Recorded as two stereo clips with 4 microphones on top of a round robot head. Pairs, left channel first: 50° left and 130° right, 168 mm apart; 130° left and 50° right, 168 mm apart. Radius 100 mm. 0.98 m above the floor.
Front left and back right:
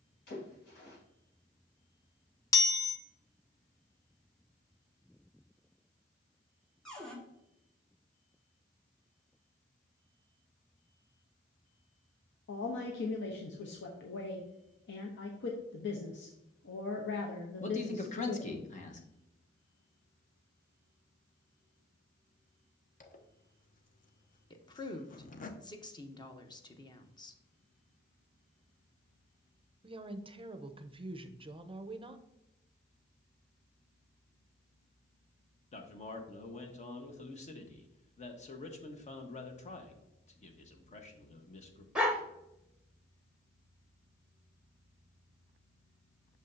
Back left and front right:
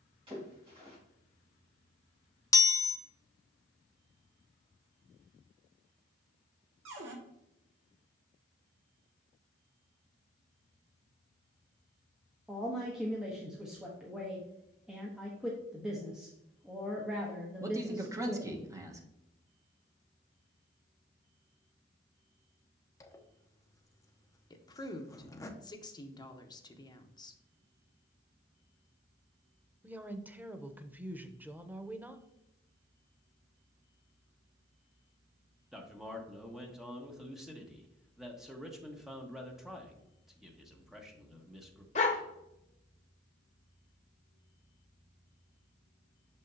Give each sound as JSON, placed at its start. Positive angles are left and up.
{"t": 0.3, "sound": "a splash", "azimuth_deg": 15, "distance_m": 3.0}
{"t": 2.5, "sound": "a chime", "azimuth_deg": 90, "distance_m": 0.8}
{"t": 6.8, "sound": "a cupboard door", "azimuth_deg": -35, "distance_m": 1.4}
{"t": 12.5, "sound": "a woman speaking", "azimuth_deg": 35, "distance_m": 0.9}
{"t": 17.6, "sound": "a man speaking", "azimuth_deg": 20, "distance_m": 1.1}
{"t": 23.0, "sound": "a zipper", "azimuth_deg": 65, "distance_m": 0.8}
{"t": 24.5, "sound": "a woman speaking", "azimuth_deg": 90, "distance_m": 0.8}
{"t": 29.8, "sound": "a woman speaking", "azimuth_deg": -120, "distance_m": 0.6}
{"t": 35.7, "sound": "a man speaking", "azimuth_deg": 35, "distance_m": 1.1}
{"t": 42.0, "sound": "a dog barking", "azimuth_deg": 145, "distance_m": 0.7}